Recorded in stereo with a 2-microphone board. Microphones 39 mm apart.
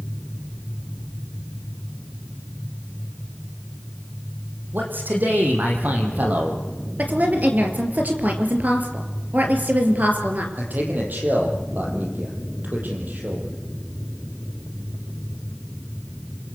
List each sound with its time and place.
4.7 s a man speaking: 60° right (ahead or behind), 6.5 m; by 6.7 s 40° right (ahead or behind), 4 m
7.0 s a woman speaking: 45° right (ahead or behind), 4 m
10.6 s a man speaking: 50° right (ahead or behind), 6 m